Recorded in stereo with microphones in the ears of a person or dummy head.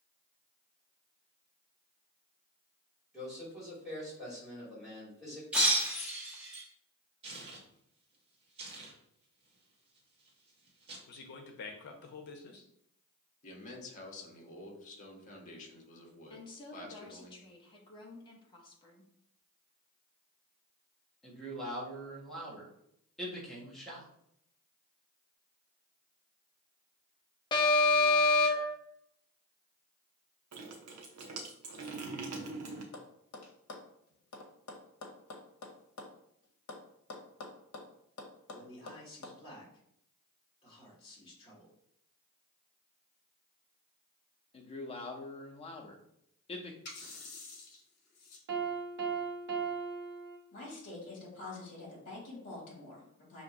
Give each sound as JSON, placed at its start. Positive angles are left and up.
{"t": 3.1, "sound": "a man speaking", "side_deg": -5, "distance_m": 2.5}
{"t": 5.5, "sound": "breaking glass", "side_deg": -5, "distance_m": 1.9}
{"t": 7.2, "sound": "tearing paper", "side_deg": -30, "distance_m": 1.3}
{"t": 11.1, "sound": "a man speaking", "side_deg": 55, "distance_m": 0.8}
{"t": 13.4, "sound": "a man speaking", "side_deg": 40, "distance_m": 1.4}
{"t": 16.3, "sound": "a woman speaking", "side_deg": 25, "distance_m": 1.0}
{"t": 21.2, "sound": "a man speaking", "side_deg": 0, "distance_m": 1.3}
{"t": 27.5, "sound": "an alarm", "side_deg": 25, "distance_m": 0.8}
{"t": 30.5, "sound": "dripping", "side_deg": -85, "distance_m": 0.7}
{"t": 32.9, "sound": "tapping", "side_deg": 85, "distance_m": 0.9}
{"t": 38.5, "sound": "a man speaking", "side_deg": 25, "distance_m": 2.0}
{"t": 44.5, "sound": "a man speaking", "side_deg": 30, "distance_m": 0.5}
{"t": 46.9, "sound": "a running tap", "side_deg": 50, "distance_m": 1.3}
{"t": 48.5, "sound": "a piano", "side_deg": -60, "distance_m": 0.7}
{"t": 50.5, "sound": "a woman speaking", "side_deg": 40, "distance_m": 2.5}